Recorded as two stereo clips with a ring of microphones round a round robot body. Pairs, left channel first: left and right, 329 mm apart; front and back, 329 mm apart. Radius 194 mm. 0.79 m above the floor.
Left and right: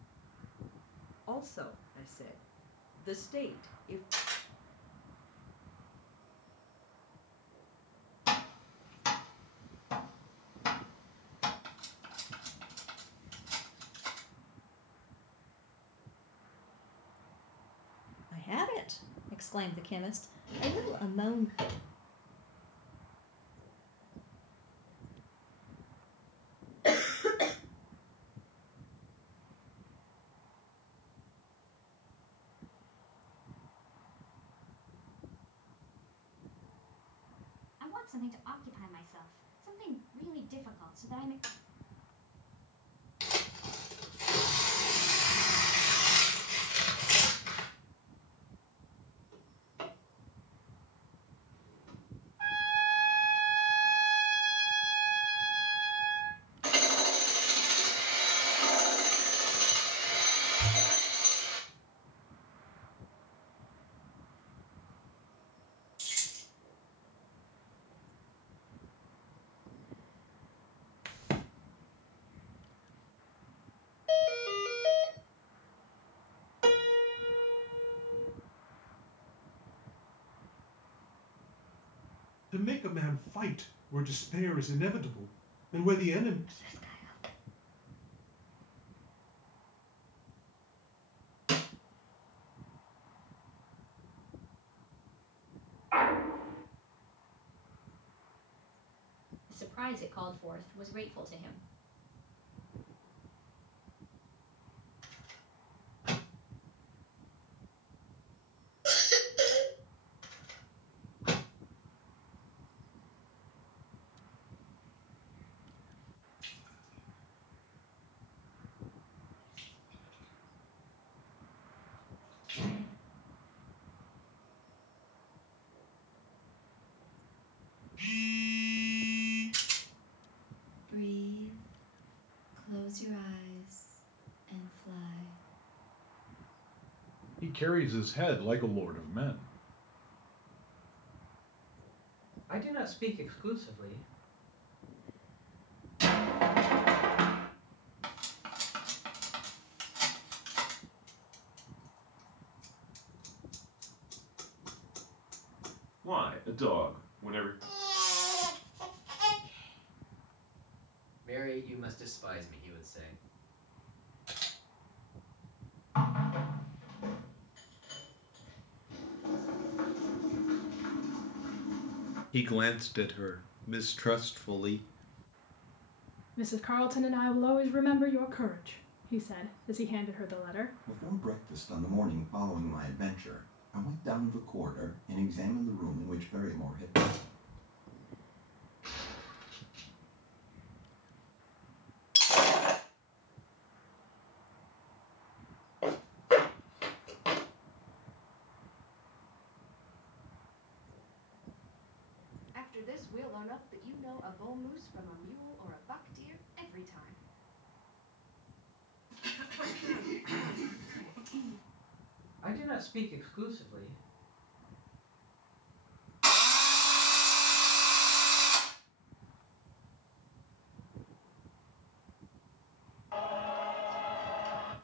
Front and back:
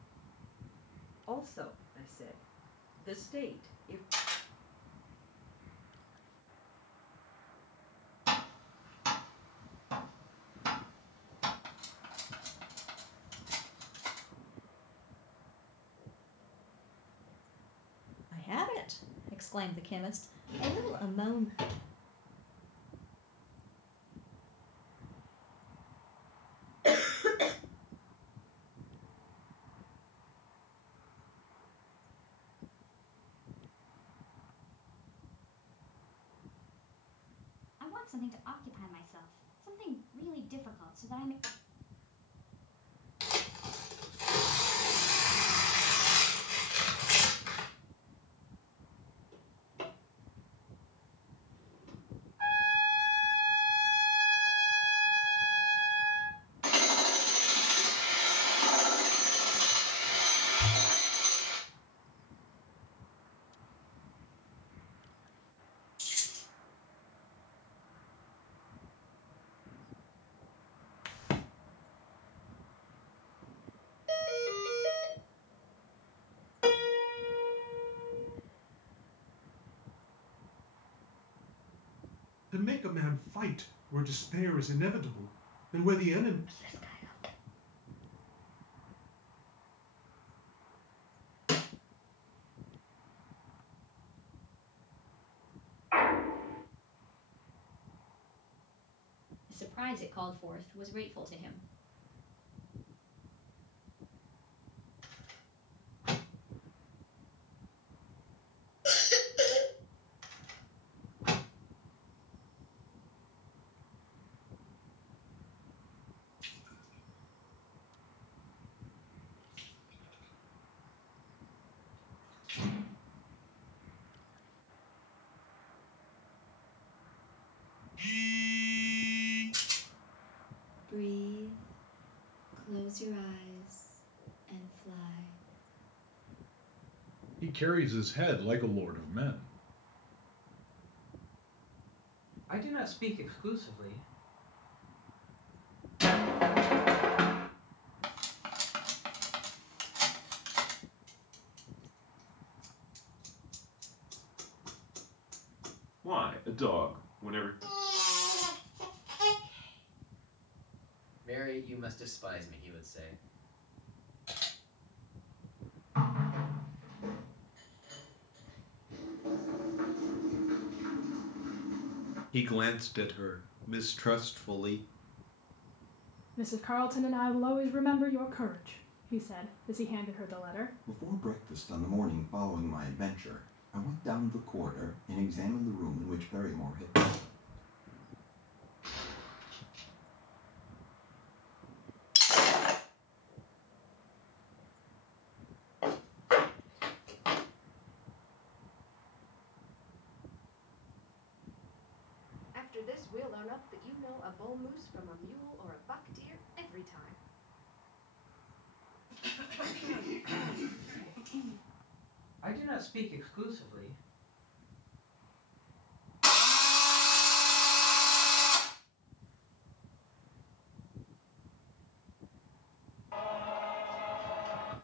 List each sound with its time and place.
1.3 s a woman speaking: 85° left, 0.7 m
4.1 s a camera shutter: 135° right, 3 m
8.3 s tapping: 135° left, 0.5 m
11.6 s cutlery clinking: 105° right, 3 m
18.3 s a woman speaking: 45° left, 0.5 m
20.5 s a drawer: 80° left, 1.0 m
26.8 s a cough: 140° left, 0.9 m
37.8 s a woman speaking: 85° right, 1.4 m
41.4 s tapping: 135° right, 1.4 m
43.2 s tearing paper: 25° left, 1.2 m
49.3 s a drawer: 110° right, 1.5 m
52.4 s a trumpet: 140° right, 2.5 m
56.6 s hammering: 150° right, 1.3 m
60.6 s a pop: 135° left, 1.3 m
66.0 s keys jangling: 115° right, 1.5 m
71.0 s a crack: 35° right, 0.8 m
74.1 s a doorbell: 170° left, 1.2 m
76.6 s a piano: 85° right, 1.3 m
82.5 s a man speaking: 145° left, 0.8 m
86.5 s whispering: 95° right, 1.4 m
91.5 s a snare drum: 85° right, 1.3 m
95.9 s a clunk: 115° right, 2.5 m
99.5 s a woman speaking: 115° right, 1.7 m
105.0 s a rattle: 110° right, 2.5 m
108.8 s a baby crying: 70° right, 0.9 m
110.2 s a rattle: 165° left, 0.6 m
116.4 s a splash: 145° right, 2 m
122.5 s a whoosh: 160° right, 0.9 m
128.0 s a phone buzzing: 135° right, 3 m
129.5 s a rattle: 100° right, 0.6 m
130.9 s a woman speaking: 105° right, 3 m
137.4 s a man speaking: 170° left, 0.6 m
142.5 s a man speaking: 155° right, 1.3 m
146.0 s knocking: 90° right, 0.7 m
148.0 s cutlery clinking: 150° right, 0.7 m
151.1 s scissors: 135° left, 0.8 m
156.0 s a man speaking: 95° right, 1.7 m
157.6 s a baby crying: 115° right, 1.8 m
159.4 s whispering: 145° right, 1.6 m
161.2 s a man speaking: 135° right, 3 m
164.3 s a camera shutter: 100° right, 1.5 m
165.9 s a running tap: 120° left, 0.6 m
172.3 s a man speaking: 45° left, 0.6 m
176.4 s a woman speaking: 75° left, 0.5 m
180.9 s a man speaking: 95° right, 1.7 m
186.9 s a door slam: 135° right, 0.7 m
188.8 s a gunshot: 150° right, 1.5 m
192.2 s breaking glass: 20° left, 1.2 m
195.8 s a zipper: 20° left, 1.1 m
202.5 s a woman speaking: 130° right, 3 m
209.1 s throat clearing: 135° right, 2 m
212.4 s a man speaking: 155° right, 1.5 m
216.2 s a drill: 90° right, 1.7 m
223.1 s singing: 70° left, 1.0 m